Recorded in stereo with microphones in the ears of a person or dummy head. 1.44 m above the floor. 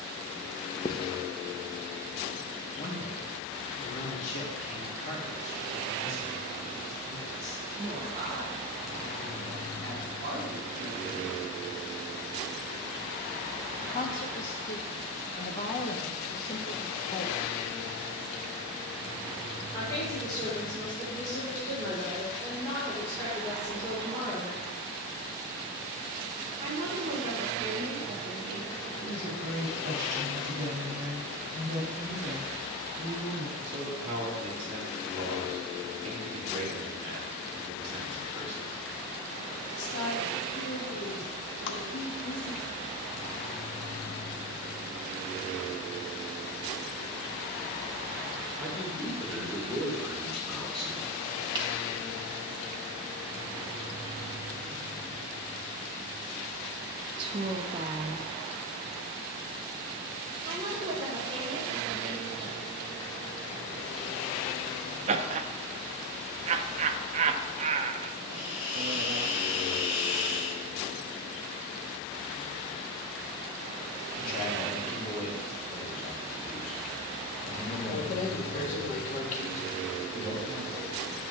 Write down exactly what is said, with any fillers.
Concert was good, and the violins were simply great. Our faith in the servants must have misunderstood my letter and not have expected us until tomorrow. I'm not the one that afraid of everything. It is a great question today, Mary, and yet every day we will meet. So the power of the extended laws came to be greater than that in the descendants of person. The sky is pure blue, and the king listens. I believe in every word that you espouse. two oh five. I'm not the one that have faith in everything. China untuloy overtime produced. And in the North End, there's a lake Larkiti. We don't have one.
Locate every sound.
0.8 s writing: 25° left (ahead or behind), 0.6 m
2.8 s a man speaking: 35° left (ahead or behind), 3 m
7.8 s a woman speaking: 45° right (ahead or behind), 3 m
13.8 s a woman speaking: 40° left (ahead or behind), 1.6 m
19.7 s a woman speaking: 10° left (ahead or behind), 5 m
26.6 s a woman speaking: 35° right (ahead or behind), 4 m
29.0 s a woman speaking: 70° right (ahead or behind), 3 m
33.6 s a man speaking: 40° right (ahead or behind), 3 m
39.7 s a woman speaking: 70° left (ahead or behind), 3 m
41.7 s tapping: 60° left (ahead or behind), 1.1 m
48.6 s a man speaking: 5° right (ahead or behind), 4.5 m
51.5 s a finger snap: 25° right (ahead or behind), 1.5 m
57.2 s a woman speaking: 35° right (ahead or behind), 0.7 m
60.5 s a woman speaking: 35° right (ahead or behind), 5 m
65.1 s laughter: 40° right (ahead or behind), 0.8 m
68.3 s a hiss: 30° left (ahead or behind), 4 m
74.2 s a man speaking: 40° left (ahead or behind), 3 m
77.9 s keys jangling: 40° left (ahead or behind), 1.7 m
80.1 s a man speaking: centre (ahead or behind), 3 m